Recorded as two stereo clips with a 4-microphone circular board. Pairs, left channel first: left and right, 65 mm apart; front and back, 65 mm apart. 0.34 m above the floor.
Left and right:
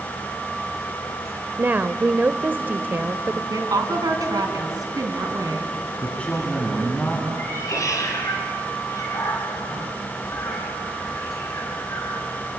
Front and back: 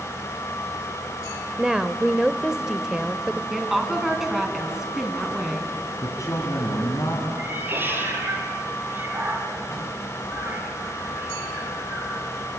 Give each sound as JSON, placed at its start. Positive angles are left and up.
{"t": 1.6, "sound": "a woman speaking", "azimuth_deg": -105, "distance_m": 0.9}
{"t": 3.5, "sound": "a woman speaking", "azimuth_deg": -95, "distance_m": 3.5}
{"t": 6.0, "sound": "a man speaking", "azimuth_deg": 20, "distance_m": 3.0}
{"t": 7.4, "sound": "a cat meowing", "azimuth_deg": 120, "distance_m": 4.0}